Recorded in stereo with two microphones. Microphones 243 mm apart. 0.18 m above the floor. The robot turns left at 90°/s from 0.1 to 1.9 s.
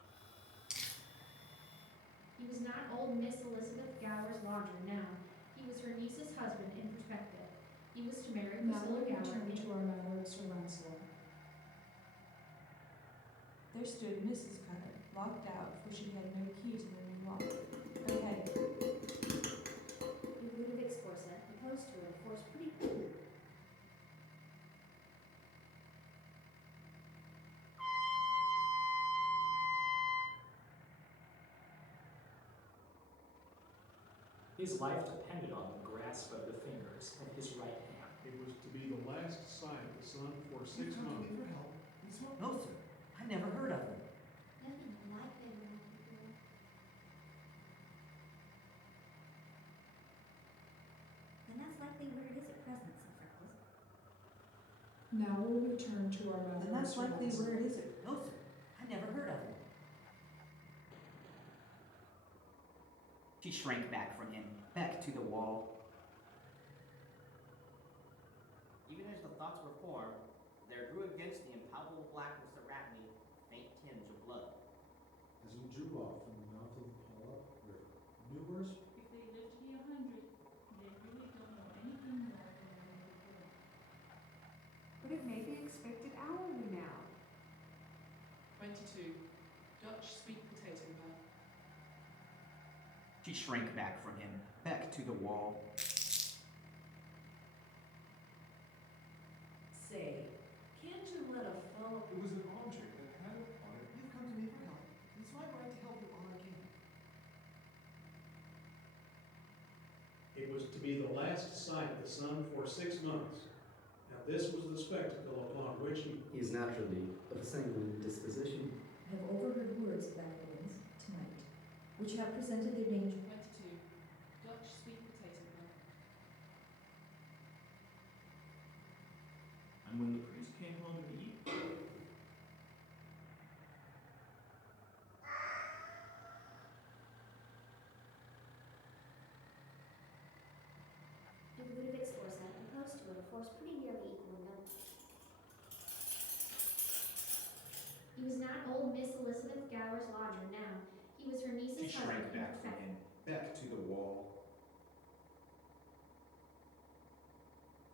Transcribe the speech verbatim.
He was not old Miss Elizabeth Gower's lodger now. He was her niece's husband in perspective. He was to marry Priscilla Gower. To our lord Sir Lancelot. There stood Missus Cunning, locked out, for she had no key to the new lock. But had it would have exposed her, opposed to her, forced pretty cool. His life depended on the grasp of the fingers of his right hand. It was to be the last sight of the sun for six months. For help? No, sir. I never heard of him. Nothing like that around here. And that's likely where it is at present, Saint Freckles. Now we'll return to our mother. And that's likely where it is at. No, sir. I never heard of him. She shrank back from him, back to the wall. Even as the thoughts were formed, there grew against the impalpable blackness around me a faint tinge of blood. As we drew off from the mouth of the Paula River, numerous... If they live to be a hundred, they really don't know anything more than they knew before. But it may be expected hourly now. Twenty-two. Dutch sweet potato pie. She shrank back from him, back to the wall. Say, can't you let a fellow... It was an object that had upon it. You've come to me for help. It's my right to help you all I can. It was to be the last sight of the sun for six months. Now this was the spectacle upon which he... He is naturally of a sanguine disposition. I have overheard words of that woman's tonight, which have presented their danger. Twenty-two. Dutch sweet potato pie. And when the priest came home to eat, if Ludovic Sforza and opposed to it a force pretty nearly equal in number. He was not old Miss Elizabeth Gower's lodger now. He was her niece's husband. She shrank back from him, back to the wall.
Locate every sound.
0.7 s crumpling: 5° right (ahead or behind), 1.0 m; by 1.0 s 15° left (ahead or behind), 1.0 m
2.4 s a woman speaking: 40° right (ahead or behind), 1.3 m
8.6 s a woman speaking: 5° right (ahead or behind), 2 m
13.7 s a woman speaking: 20° left (ahead or behind), 1.1 m
17.4 s dishes clattering: 40° right (ahead or behind), 0.9 m
20.4 s a woman speaking: 35° left (ahead or behind), 2.0 m
22.8 s a whoosh: 35° left (ahead or behind), 0.8 m
27.8 s a trumpet: 5° right (ahead or behind), 2 m
34.6 s a man speaking: 10° right (ahead or behind), 2.0 m
38.2 s a man speaking: 20° left (ahead or behind), 1.5 m
40.8 s a man speaking: 40° left (ahead or behind), 1.3 m
42.4 s a man speaking: 5° right (ahead or behind), 1.2 m
44.6 s a woman speaking: 40° left (ahead or behind), 2.5 m
51.5 s a woman speaking: 40° right (ahead or behind), 1.7 m
55.1 s a woman speaking: 40° left (ahead or behind), 2 m
56.6 s a woman speaking: 20° right (ahead or behind), 1.7 m
58.0 s a man speaking: centre (ahead or behind), 1.1 m
63.4 s a man speaking: 5° right (ahead or behind), 1.0 m
68.9 s a man speaking: 15° right (ahead or behind), 1.4 m
75.4 s a man speaking: 25° left (ahead or behind), 2 m
79.0 s a woman speaking: 60° left (ahead or behind), 2 m
85.0 s a woman speaking: 5° left (ahead or behind), 1.5 m
88.6 s a woman speaking: 5° right (ahead or behind), 2.5 m
93.2 s a man speaking: 5° right (ahead or behind), 1.0 m
95.8 s crumpling: 5° right (ahead or behind), 0.8 m
99.7 s a woman speaking: 35° right (ahead or behind), 2.5 m
102.1 s a man speaking: 50° right (ahead or behind), 3 m
103.9 s a man speaking: 5° right (ahead or behind), 1.4 m
110.3 s a man speaking: 70° left (ahead or behind), 3.5 m
116.3 s a man speaking: 5° right (ahead or behind), 2 m
119.0 s a woman speaking: 25° right (ahead or behind), 3 m
123.2 s a woman speaking: 25° left (ahead or behind), 1.9 m
129.8 s a man speaking: 10° left (ahead or behind), 1.5 m
131.5 s a snare drum: 35° right (ahead or behind), 1.1 m
135.2 s a cat meowing: 45° left (ahead or behind), 1.4 m
141.6 s a woman speaking: 40° left (ahead or behind), 2.0 m
144.7 s keys jangling: 50° right (ahead or behind), 2.5 m
148.2 s a woman speaking: 40° left (ahead or behind), 2 m
151.8 s a man speaking: 70° left (ahead or behind), 3 m